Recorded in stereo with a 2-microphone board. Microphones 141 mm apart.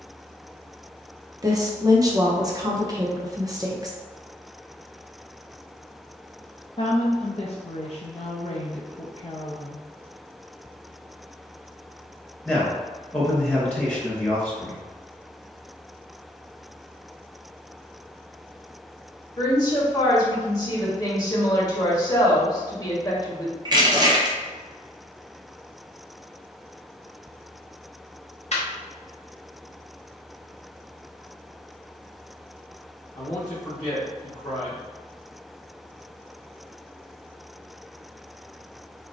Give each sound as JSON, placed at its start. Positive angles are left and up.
{"t": 1.4, "sound": "a woman speaking", "side_deg": -25, "distance_m": 0.7}
{"t": 6.8, "sound": "a woman speaking", "side_deg": 45, "distance_m": 0.5}
{"t": 12.4, "sound": "a man speaking", "side_deg": 15, "distance_m": 1.7}
{"t": 19.4, "sound": "a woman speaking", "side_deg": 30, "distance_m": 1.4}
{"t": 23.6, "sound": "crushing", "side_deg": -30, "distance_m": 0.8}
{"t": 28.5, "sound": "laughter", "side_deg": 55, "distance_m": 1.1}
{"t": 33.1, "sound": "a man speaking", "side_deg": 30, "distance_m": 1.0}